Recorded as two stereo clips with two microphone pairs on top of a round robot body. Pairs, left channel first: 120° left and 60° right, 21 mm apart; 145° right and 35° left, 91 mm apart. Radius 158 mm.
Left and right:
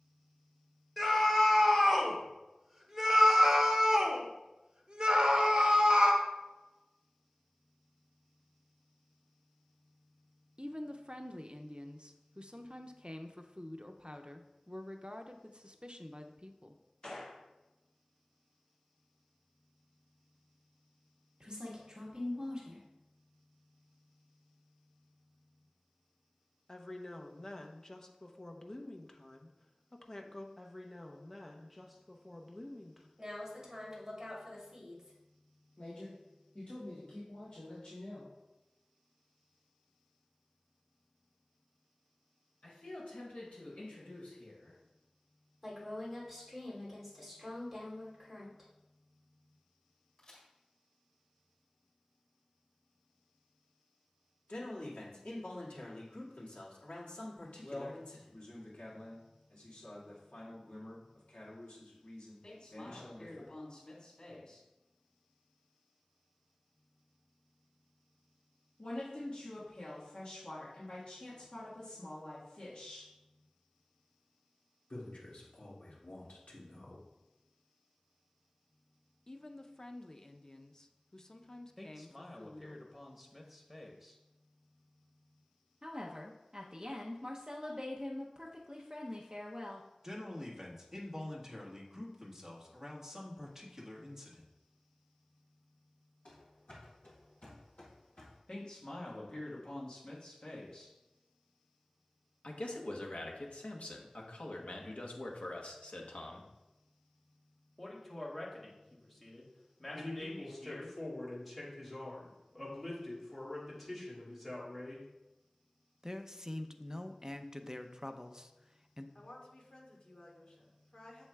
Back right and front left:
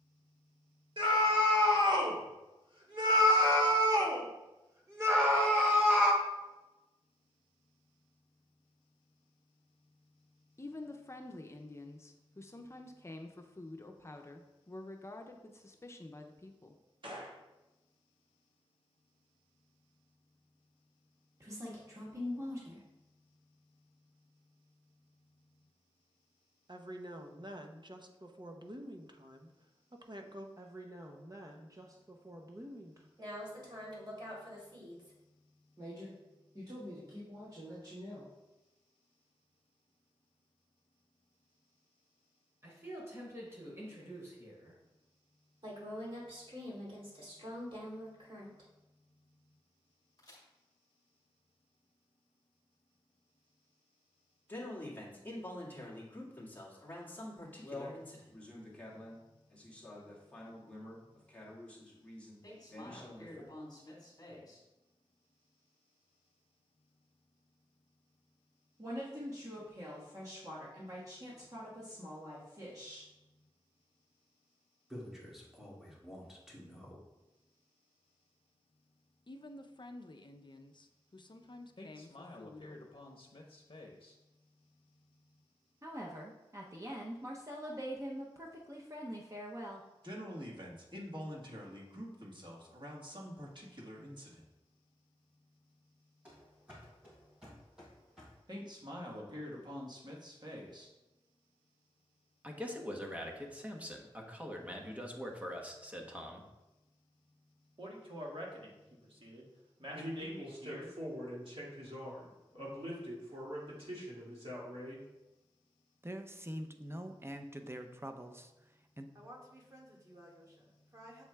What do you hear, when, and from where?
1.0 s a scream: 40° left, 2.5 m; by 6.1 s 30° right, 2.5 m
10.6 s a woman speaking: 80° right, 0.6 m
17.0 s a gunshot: 70° left, 1.4 m
21.4 s a woman speaking: 15° right, 1.7 m
26.7 s a woman speaking: 55° left, 0.9 m
30.6 s a woman speaking: 15° left, 0.8 m
33.2 s a woman speaking: 5° left, 3 m
35.8 s a man speaking: 80° left, 3 m
42.6 s a man speaking: 95° left, 3.5 m
45.6 s a woman speaking: 25° left, 3 m
50.2 s a crack: 170° left, 1.7 m
54.5 s a man speaking: 145° left, 2 m
57.6 s a man speaking: 140° left, 2 m
62.4 s a man speaking: 170° left, 2.5 m
68.8 s a woman speaking: 85° left, 1.5 m
74.9 s a man speaking: 120° left, 2 m
79.3 s a woman speaking: 175° right, 0.7 m
81.8 s a man speaking: 145° right, 0.9 m
85.8 s a woman speaking: 10° right, 0.8 m
90.0 s a man speaking: 10° left, 1.6 m
96.2 s running footsteps: 110° left, 2 m; by 98.4 s 130° left, 1.3 m
98.5 s a man speaking: 75° left, 1.4 m
102.4 s a man speaking: 110° left, 1.2 m
107.8 s a man speaking: 40° left, 1.7 m
109.9 s a man speaking: 30° left, 2.5 m
116.0 s a man speaking: 10° right, 0.7 m
119.2 s a woman speaking: 80° left, 1.8 m